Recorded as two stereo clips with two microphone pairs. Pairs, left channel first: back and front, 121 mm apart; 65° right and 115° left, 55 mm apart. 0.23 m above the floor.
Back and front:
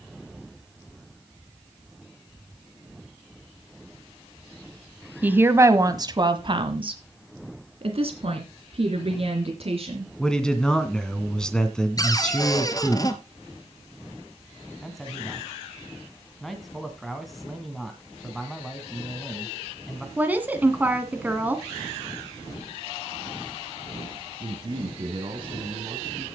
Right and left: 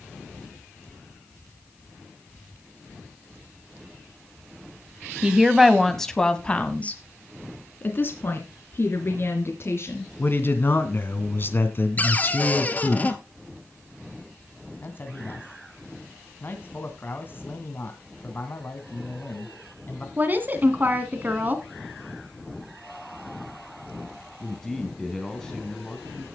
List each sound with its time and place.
5.2 s a woman speaking: 60° left, 1.2 m; by 10.1 s 30° right, 3.5 m
10.2 s a man speaking: 100° right, 2 m
12.0 s a cupboard door: 125° right, 1.5 m
14.8 s a man speaking: 90° right, 2 m
20.2 s a woman speaking: 70° left, 1.6 m
24.4 s a man speaking: 15° left, 2 m